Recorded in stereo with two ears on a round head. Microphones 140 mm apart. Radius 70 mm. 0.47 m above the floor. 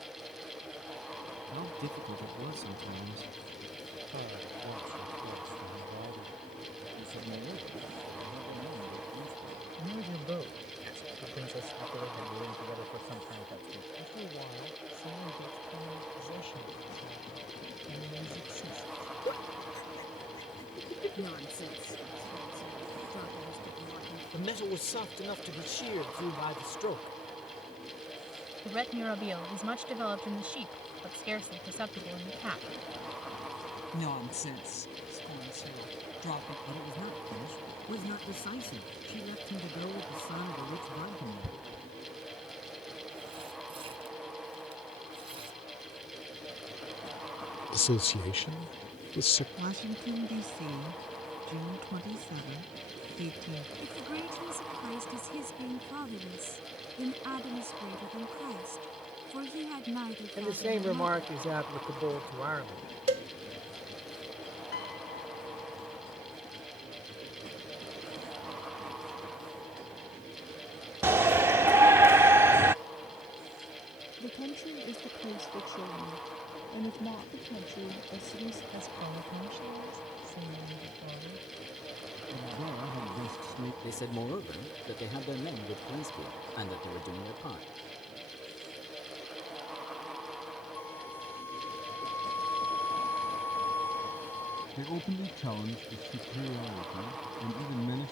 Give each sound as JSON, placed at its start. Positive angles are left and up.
{"t": 1.5, "sound": "a man speaking", "side_deg": -45}
{"t": 4.1, "sound": "a man speaking", "side_deg": -50}
{"t": 7.0, "sound": "a man speaking", "side_deg": -50}
{"t": 9.8, "sound": "a man speaking", "side_deg": -20}
{"t": 14.0, "sound": "a man speaking", "side_deg": 35}
{"t": 19.2, "sound": "a giggle", "side_deg": 25}
{"t": 21.2, "sound": "a woman speaking", "side_deg": 25}
{"t": 24.3, "sound": "a man speaking", "side_deg": 35}
{"t": 28.6, "sound": "a woman speaking", "side_deg": -10}
{"t": 33.9, "sound": "a woman speaking", "side_deg": 45}
{"t": 36.7, "sound": "a man speaking", "side_deg": 35}
{"t": 41.4, "sound": "tearing paper", "side_deg": -35}
{"t": 47.7, "sound": "a man speaking", "side_deg": 35}
{"t": 49.6, "sound": "a woman speaking", "side_deg": -55}
{"t": 53.8, "sound": "a woman speaking", "side_deg": -15}
{"t": 60.4, "sound": "a man speaking", "side_deg": -10}
{"t": 63.1, "sound": "a cowbell", "side_deg": -35}
{"t": 64.7, "sound": "a piano", "side_deg": 65}
{"t": 71.0, "sound": "a shout", "side_deg": -15}
{"t": 74.2, "sound": "a woman speaking", "side_deg": 20}
{"t": 78.7, "sound": "a woman speaking", "side_deg": -45}
{"t": 82.3, "sound": "a man speaking", "side_deg": -25}
{"t": 83.8, "sound": "a man speaking", "side_deg": 20}
{"t": 90.8, "sound": "a flute", "side_deg": 15}
{"t": 94.8, "sound": "a man speaking", "side_deg": 20}